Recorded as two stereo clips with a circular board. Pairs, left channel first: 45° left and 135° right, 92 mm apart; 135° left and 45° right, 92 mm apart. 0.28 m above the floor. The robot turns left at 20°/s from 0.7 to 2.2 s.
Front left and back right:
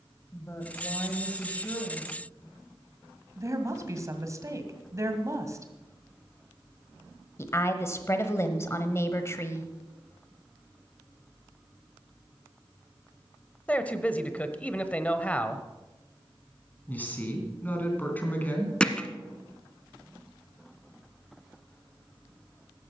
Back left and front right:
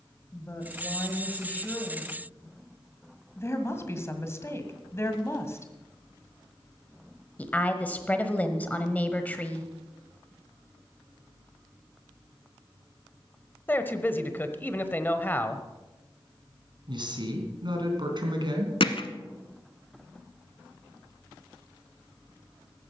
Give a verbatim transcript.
But why is this true? There must be some mistake. There must. He eyed the spread of limbs on a neighbor tree. They're too busy to cook, even if they know how. You see, nodded Bertram again.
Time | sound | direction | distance
0.3 | a woman speaking | 90° left | 1.7 m
3.4 | a woman speaking | 175° right | 1.8 m
7.4 | a woman speaking | 75° left | 1.1 m
13.7 | a man speaking | 100° left | 1.0 m
16.9 | a woman speaking | 25° right | 3.5 m
18.8 | hammering | 125° left | 1.1 m